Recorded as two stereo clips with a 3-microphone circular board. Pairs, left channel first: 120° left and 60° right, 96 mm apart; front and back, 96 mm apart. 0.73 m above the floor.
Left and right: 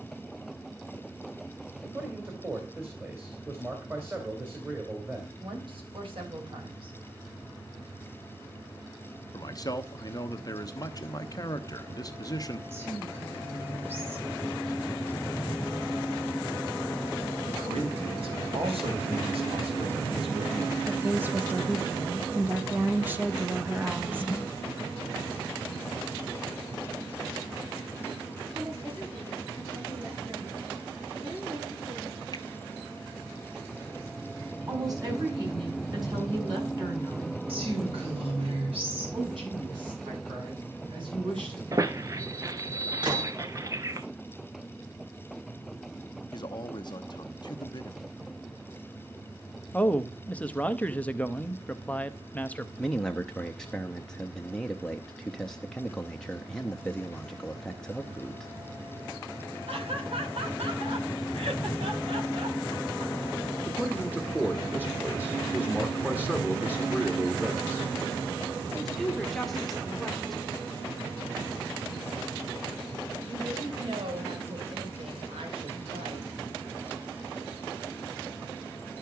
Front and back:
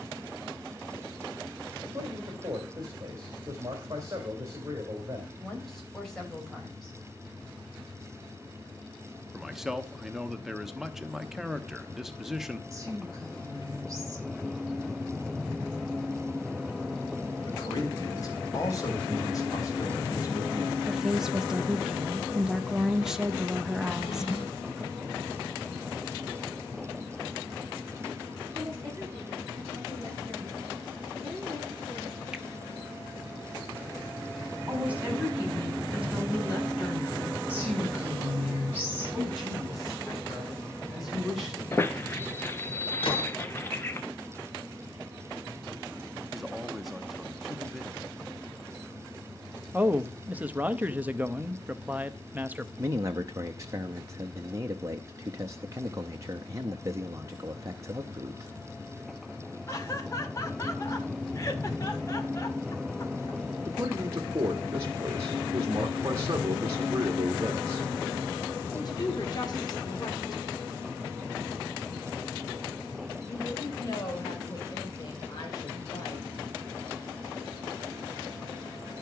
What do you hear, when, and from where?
1.8 s a man speaking: 125° right, 2.5 m
5.4 s a woman speaking: 85° right, 4 m
9.3 s a man speaking: 95° left, 0.9 m
12.7 s a woman speaking: 120° right, 5.5 m
17.5 s a man speaking: 50° right, 3 m
20.9 s a woman speaking: 100° right, 0.7 m
23.8 s a drawer: 15° left, 1.9 m
28.5 s a woman speaking: 105° right, 8.5 m
32.3 s a finger snap: 100° left, 1.0 m
34.7 s a woman speaking: 105° right, 4.5 m
37.5 s a woman speaking: 75° right, 4.5 m
39.1 s a man speaking: 90° right, 6 m
41.7 s a squeak: 45° right, 0.8 m
43.0 s a gunshot: 20° right, 2.5 m
46.3 s a man speaking: 95° left, 0.7 m
49.7 s a man speaking: 155° left, 0.6 m
52.8 s a man speaking: 165° right, 0.7 m
59.7 s laughter: 55° right, 1.9 m
63.7 s a man speaking: 130° right, 1.6 m
68.7 s a woman speaking: 35° left, 1.5 m
73.3 s a woman speaking: 50° right, 2.5 m